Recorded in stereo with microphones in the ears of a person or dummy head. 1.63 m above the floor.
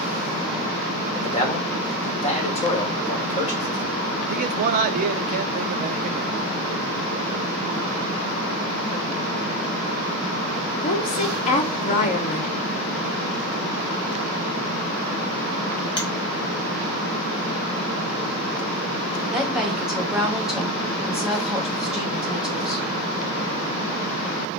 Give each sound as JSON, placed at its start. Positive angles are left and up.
{"t": 1.1, "sound": "a man speaking", "side_deg": 35, "distance_m": 1.5}
{"t": 4.3, "sound": "a man speaking", "side_deg": -45, "distance_m": 0.5}
{"t": 10.8, "sound": "a woman speaking", "side_deg": 45, "distance_m": 1.0}
{"t": 16.0, "sound": "a finger snap", "side_deg": 30, "distance_m": 0.8}
{"t": 19.3, "sound": "a woman speaking", "side_deg": 0, "distance_m": 0.9}